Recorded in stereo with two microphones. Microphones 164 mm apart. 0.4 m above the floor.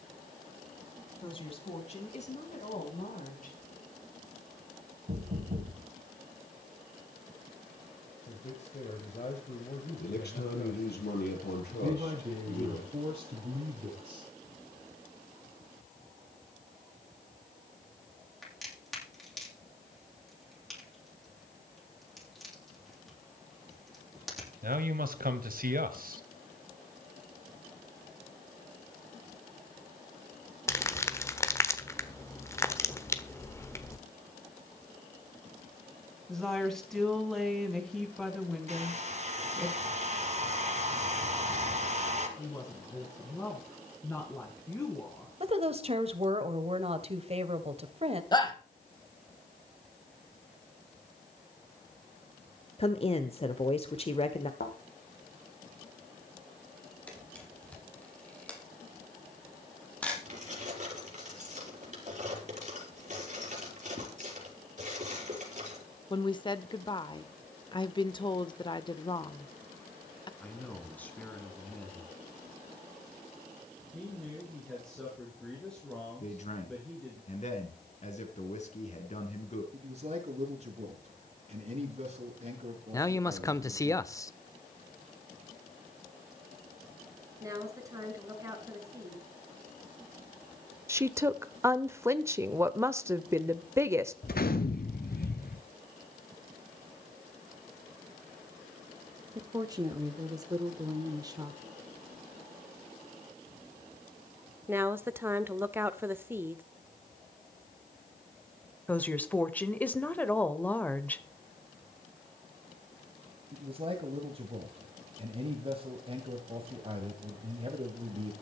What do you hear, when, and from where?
1.2 s a woman speaking: 30° left (ahead or behind), 4 m; by 3.6 s 55° left (ahead or behind), 5.5 m
5.1 s knocking: 65° right (ahead or behind), 2 m
8.3 s a man speaking: 45° left (ahead or behind), 2.5 m
10.0 s a man speaking: 80° left, 7.5 m
11.8 s a man speaking: 30° right (ahead or behind), 5 m
18.4 s a crack: centre (ahead or behind), 8.5 m
24.6 s a man speaking: 60° right (ahead or behind), 2.0 m
30.7 s crumpling: 15° left (ahead or behind), 1.4 m
36.3 s a woman speaking: 5° left (ahead or behind), 4 m
38.7 s a hair dryer: 45° right (ahead or behind), 2.5 m
42.4 s a woman speaking: 15° left (ahead or behind), 4 m
45.4 s a woman speaking: 35° right (ahead or behind), 1.9 m
48.3 s a shout: 25° left (ahead or behind), 3 m
52.8 s a woman speaking: 35° left (ahead or behind), 1.1 m
54.6 s a thud: 75° left (ahead or behind), 3.5 m
57.1 s a camera shutter: 5° left (ahead or behind), 4.5 m
60.2 s keys jangling: 45° right (ahead or behind), 6 m
66.1 s a woman speaking: 30° left (ahead or behind), 0.8 m
70.4 s a man speaking: 10° left (ahead or behind), 3 m
73.9 s a man speaking: 5° left (ahead or behind), 5 m
76.2 s a man speaking: 45° left (ahead or behind), 4 m
79.7 s a man speaking: 40° right (ahead or behind), 5.5 m
82.9 s a man speaking: 20° left (ahead or behind), 0.8 m
87.4 s a woman speaking: 20° right (ahead or behind), 5 m
90.9 s a woman speaking: 15° right (ahead or behind), 1.0 m
94.2 s a gunshot: 65° left (ahead or behind), 1.3 m
99.3 s a woman speaking: 20° right (ahead or behind), 1.2 m
104.7 s a woman speaking: 15° right (ahead or behind), 0.9 m
108.9 s a woman speaking: 10° left (ahead or behind), 1.3 m
113.5 s a man speaking: 35° right (ahead or behind), 2 m